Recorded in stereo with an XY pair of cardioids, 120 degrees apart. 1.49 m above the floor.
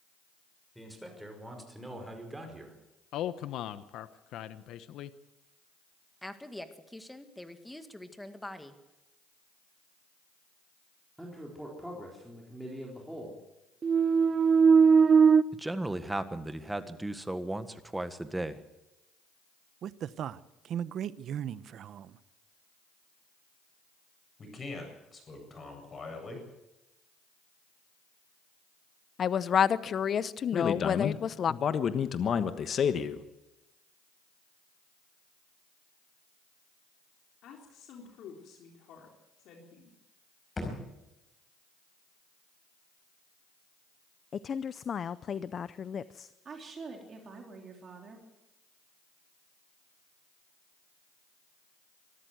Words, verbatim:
The inspector wants to know how you got here. Oh, come on, Parker cried impatiently. After the execution, they refused to return the body. Time to report progress from the Committee of the Whole. It generally happened that he had to do so once or twice a day. With the thought came a great yearning for home. We can't, spoke Tom quietly. I was rather curious to know really, Diamond, whether it was locked. The body would need to mind what they say to you. Ask some proof, sweetheart, said he. A tender smile played about her lips. I should if I were your father.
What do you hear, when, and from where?
0.8 s a man speaking: straight ahead, 6 m; by 2.8 s 20° right, 4.5 m
3.1 s a man speaking: 70° left, 1.0 m
6.2 s a woman speaking: 5° left, 1.9 m
11.2 s a man speaking: 5° right, 4 m
13.8 s a clunk: 35° right, 0.8 m
15.5 s a man speaking: 10° right, 1.5 m
19.8 s a man speaking: 60° right, 0.8 m
24.4 s a man speaking: 30° left, 8 m
29.2 s a woman speaking: 40° left, 0.8 m
30.5 s a man speaking: 45° left, 1.2 m
37.4 s a woman speaking: 65° left, 4 m
40.6 s a thud: 25° left, 5 m
44.3 s a woman speaking: 40° left, 0.6 m
46.5 s a woman speaking: 40° right, 3.5 m